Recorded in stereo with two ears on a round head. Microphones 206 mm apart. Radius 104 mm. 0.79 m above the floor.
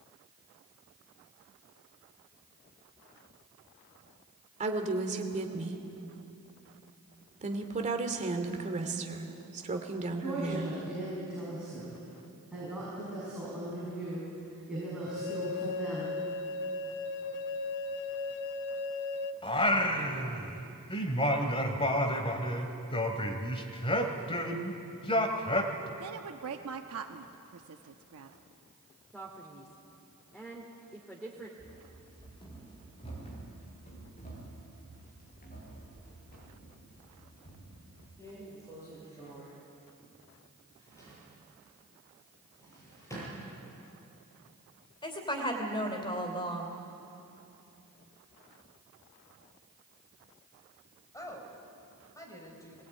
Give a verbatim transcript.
I will do as you bid me. Then he put out his hand and caressed her, stroking down her hair. And got the vessel under view in the most skillful manner. Arr! In meiner Badewanne, da bin ich Captain. Ja, Captain. Then it would break my pattern, persisted Scraps. Socrates. And if a different... Maybe closer to shore. As if I hadn't known it all along.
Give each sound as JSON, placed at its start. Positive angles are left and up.
{"t": 4.6, "sound": "a woman speaking", "side_deg": -30, "distance_m": 2.5}
{"t": 10.2, "sound": "a woman speaking", "side_deg": -5, "distance_m": 6.0}
{"t": 15.1, "sound": "a flute", "side_deg": 50, "distance_m": 1.1}
{"t": 19.4, "sound": "singing", "side_deg": 25, "distance_m": 1.6}
{"t": 26.0, "sound": "a woman speaking", "side_deg": -65, "distance_m": 1.0}
{"t": 29.1, "sound": "a man speaking", "side_deg": 0, "distance_m": 2.0}
{"t": 31.6, "sound": "running footsteps", "side_deg": 15, "distance_m": 6.5}
{"t": 38.2, "sound": "a drawer", "side_deg": 15, "distance_m": 8.0}
{"t": 45.0, "sound": "a woman speaking", "side_deg": 20, "distance_m": 3.0}
{"t": 51.1, "sound": "a woman speaking", "side_deg": 15, "distance_m": 4.0}